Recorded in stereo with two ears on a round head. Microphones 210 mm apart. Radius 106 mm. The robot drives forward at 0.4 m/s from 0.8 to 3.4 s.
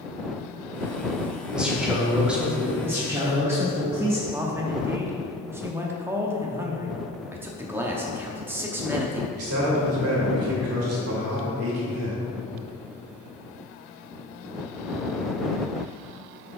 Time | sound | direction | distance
1.5 | a man speaking | 5° right (ahead or behind) | 1.7 m
2.8 | a man speaking | 10° right (ahead or behind) | 1.8 m
4.3 | a man speaking | 10° right (ahead or behind) | 0.8 m
7.3 | a man speaking | 10° right (ahead or behind) | 0.7 m
9.4 | a man speaking | 70° right (ahead or behind) | 2.5 m